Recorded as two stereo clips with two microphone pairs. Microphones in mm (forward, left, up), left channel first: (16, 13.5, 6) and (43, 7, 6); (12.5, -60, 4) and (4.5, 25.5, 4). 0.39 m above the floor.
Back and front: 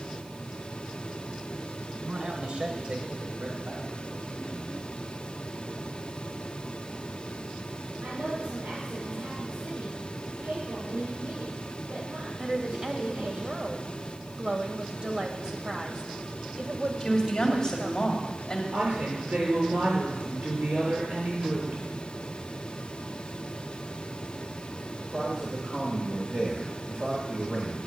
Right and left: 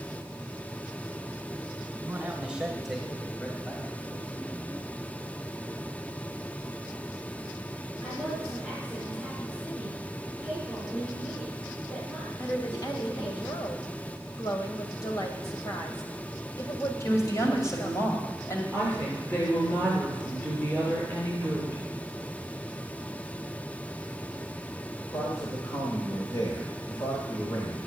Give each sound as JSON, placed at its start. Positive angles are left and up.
{"t": 2.0, "sound": "a man speaking", "azimuth_deg": 35, "distance_m": 1.4}
{"t": 8.0, "sound": "a woman speaking", "azimuth_deg": -15, "distance_m": 6.0}
{"t": 12.4, "sound": "a woman speaking", "azimuth_deg": -60, "distance_m": 1.9}
{"t": 17.0, "sound": "a woman speaking", "azimuth_deg": -125, "distance_m": 2.5}
{"t": 18.7, "sound": "a woman speaking", "azimuth_deg": -15, "distance_m": 6.0}
{"t": 25.0, "sound": "a man speaking", "azimuth_deg": -60, "distance_m": 2.0}